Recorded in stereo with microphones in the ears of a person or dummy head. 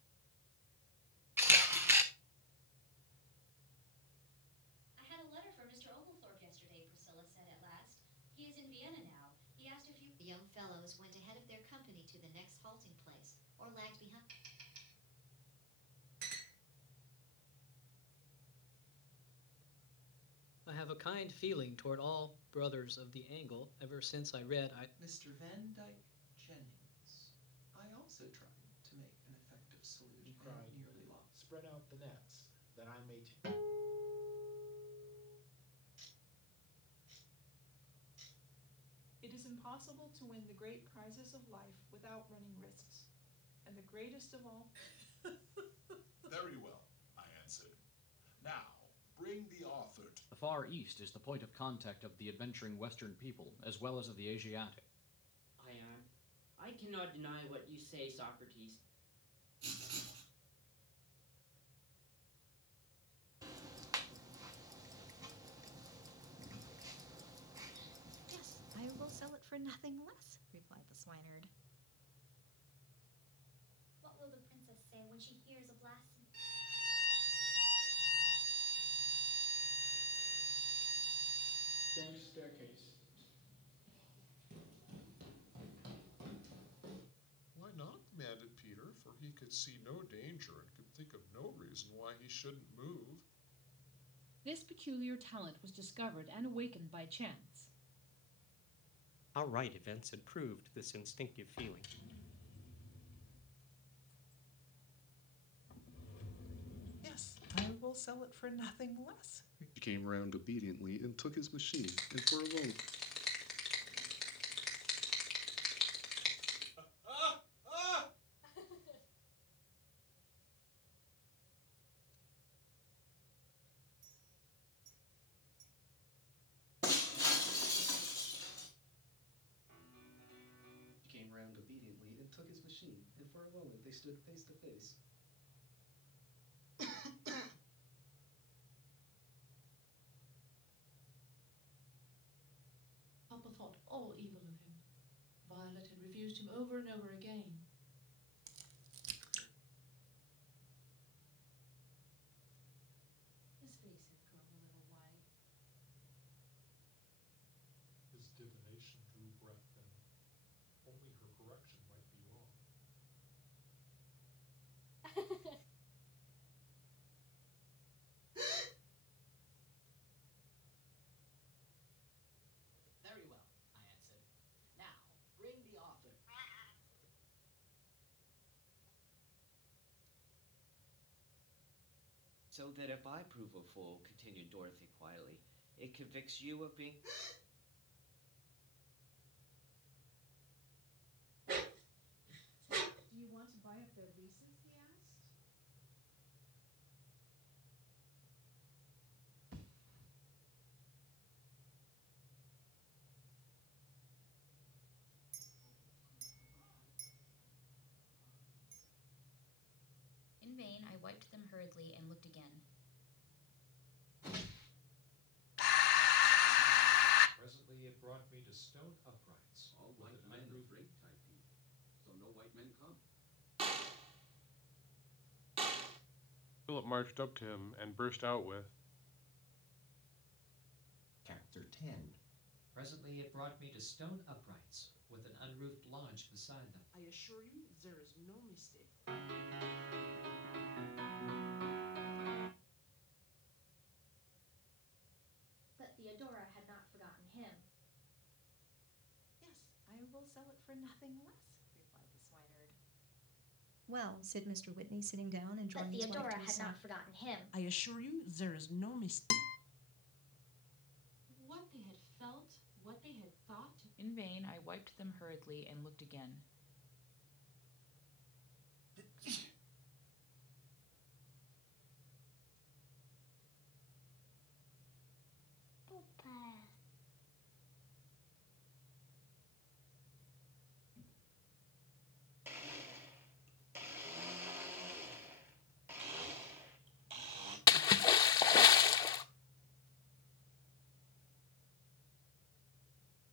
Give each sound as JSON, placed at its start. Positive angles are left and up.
{"t": 1.4, "sound": "a camera shutter", "side_deg": -10, "distance_m": 1.1}
{"t": 5.0, "sound": "a woman speaking", "side_deg": -55, "distance_m": 6.5}
{"t": 10.2, "sound": "a woman speaking", "side_deg": -45, "distance_m": 4.0}
{"t": 14.3, "sound": "tapping", "side_deg": -90, "distance_m": 7.5}
{"t": 16.2, "sound": "a clink", "side_deg": -35, "distance_m": 1.4}
{"t": 20.7, "sound": "a man speaking", "side_deg": 85, "distance_m": 1.0}
{"t": 25.0, "sound": "a woman speaking", "side_deg": -85, "distance_m": 4.0}
{"t": 30.2, "sound": "a man speaking", "side_deg": 0, "distance_m": 3.5}
{"t": 33.4, "sound": "a guitar", "side_deg": -55, "distance_m": 5.0}
{"t": 36.0, "sound": "ticking", "side_deg": -35, "distance_m": 3.5}
{"t": 39.2, "sound": "a woman speaking", "side_deg": -5, "distance_m": 4.0}
{"t": 44.8, "sound": "a giggle", "side_deg": -45, "distance_m": 1.5}
{"t": 46.3, "sound": "a man speaking", "side_deg": 55, "distance_m": 2.5}
{"t": 50.3, "sound": "a man speaking", "side_deg": 15, "distance_m": 0.7}
{"t": 55.6, "sound": "a man speaking", "side_deg": -40, "distance_m": 3.5}
{"t": 59.6, "sound": "writing", "side_deg": -35, "distance_m": 3.5}
{"t": 63.4, "sound": "ticking", "side_deg": -20, "distance_m": 0.9}
{"t": 68.3, "sound": "a woman speaking", "side_deg": -85, "distance_m": 0.8}
{"t": 74.0, "sound": "a woman speaking", "side_deg": -65, "distance_m": 5.5}
{"t": 76.3, "sound": "a violin", "side_deg": -60, "distance_m": 3.5}
{"t": 82.0, "sound": "footsteps", "side_deg": 10, "distance_m": 1.7}
{"t": 87.5, "sound": "a man speaking", "side_deg": 75, "distance_m": 1.3}
{"t": 94.5, "sound": "a woman speaking", "side_deg": -35, "distance_m": 0.9}
{"t": 99.3, "sound": "a man speaking", "side_deg": 40, "distance_m": 0.7}
{"t": 101.6, "sound": "a drawer", "side_deg": 50, "distance_m": 1.7}
{"t": 107.0, "sound": "a woman speaking", "side_deg": 60, "distance_m": 1.1}
{"t": 109.8, "sound": "a man speaking", "side_deg": 70, "distance_m": 0.9}
{"t": 111.7, "sound": "a finger snap", "side_deg": 5, "distance_m": 3.0}
{"t": 116.8, "sound": "a scream", "side_deg": -35, "distance_m": 5.0}
{"t": 118.4, "sound": "laughter", "side_deg": 70, "distance_m": 1.2}
{"t": 124.0, "sound": "a clink", "side_deg": -80, "distance_m": 5.5}
{"t": 126.8, "sound": "breaking glass", "side_deg": -15, "distance_m": 1.6}
{"t": 129.7, "sound": "a piano", "side_deg": -60, "distance_m": 4.5}
{"t": 131.0, "sound": "a man speaking", "side_deg": -85, "distance_m": 4.5}
{"t": 136.8, "sound": "a cough", "side_deg": -85, "distance_m": 2.5}
{"t": 143.3, "sound": "a woman speaking", "side_deg": -80, "distance_m": 3.5}
{"t": 148.5, "sound": "a crack", "side_deg": -75, "distance_m": 1.4}
{"t": 153.6, "sound": "a woman speaking", "side_deg": -70, "distance_m": 6.5}
{"t": 158.1, "sound": "a man speaking", "side_deg": -20, "distance_m": 5.5}
{"t": 165.0, "sound": "laughter", "side_deg": -5, "distance_m": 0.7}
{"t": 168.3, "sound": "a gasp", "side_deg": -25, "distance_m": 4.0}
{"t": 173.0, "sound": "a man speaking", "side_deg": -65, "distance_m": 5.5}
{"t": 176.3, "sound": "a cat meowing", "side_deg": 40, "distance_m": 3.0}
{"t": 182.5, "sound": "a man speaking", "side_deg": -35, "distance_m": 1.2}
{"t": 187.0, "sound": "a gasp", "side_deg": -15, "distance_m": 4.0}
{"t": 191.5, "sound": "a dog barking", "side_deg": -45, "distance_m": 2.0}
{"t": 193.1, "sound": "a woman speaking", "side_deg": -60, "distance_m": 1.9}
{"t": 199.5, "sound": "an explosion", "side_deg": -50, "distance_m": 1.8}
{"t": 205.3, "sound": "a clink", "side_deg": -20, "distance_m": 1.8}
{"t": 210.4, "sound": "a woman speaking", "side_deg": 65, "distance_m": 1.8}
{"t": 214.2, "sound": "a whoosh", "side_deg": -15, "distance_m": 5.0}
{"t": 215.6, "sound": "breathing", "side_deg": 65, "distance_m": 0.8}
{"t": 217.4, "sound": "a man speaking", "side_deg": -15, "distance_m": 4.5}
{"t": 219.7, "sound": "a man speaking", "side_deg": -85, "distance_m": 6.0}
{"t": 223.6, "sound": "a gunshot", "side_deg": -30, "distance_m": 1.5}
{"t": 226.7, "sound": "a man speaking", "side_deg": 15, "distance_m": 0.6}
{"t": 231.2, "sound": "a man speaking", "side_deg": 20, "distance_m": 2.0}
{"t": 232.8, "sound": "a man speaking", "side_deg": -60, "distance_m": 4.5}
{"t": 236.9, "sound": "a woman speaking", "side_deg": 15, "distance_m": 2.0}
{"t": 239.1, "sound": "a piano", "side_deg": -55, "distance_m": 1.0}
{"t": 245.8, "sound": "a woman speaking", "side_deg": -70, "distance_m": 3.0}
{"t": 249.4, "sound": "a woman speaking", "side_deg": 5, "distance_m": 3.0}
{"t": 253.9, "sound": "a woman speaking", "side_deg": -50, "distance_m": 1.0}
{"t": 255.7, "sound": "a woman speaking", "side_deg": 0, "distance_m": 2.5}
{"t": 257.5, "sound": "a woman speaking", "side_deg": 45, "distance_m": 1.0}
{"t": 259.3, "sound": "a guitar", "side_deg": 80, "distance_m": 0.9}
{"t": 261.3, "sound": "a woman speaking", "side_deg": -90, "distance_m": 7.0}
{"t": 264.0, "sound": "a woman speaking", "side_deg": 15, "distance_m": 1.2}
{"t": 269.0, "sound": "a sneeze", "side_deg": -75, "distance_m": 1.9}
{"t": 275.9, "sound": "a child speaking", "side_deg": 20, "distance_m": 0.8}
{"t": 280.9, "sound": "a cupboard door", "side_deg": -10, "distance_m": 1.7}
{"t": 282.4, "sound": "a blender", "side_deg": -10, "distance_m": 1.4}
{"t": 286.0, "sound": "a blender", "side_deg": -35, "distance_m": 2.5}
{"t": 287.7, "sound": "a splash", "side_deg": 20, "distance_m": 0.6}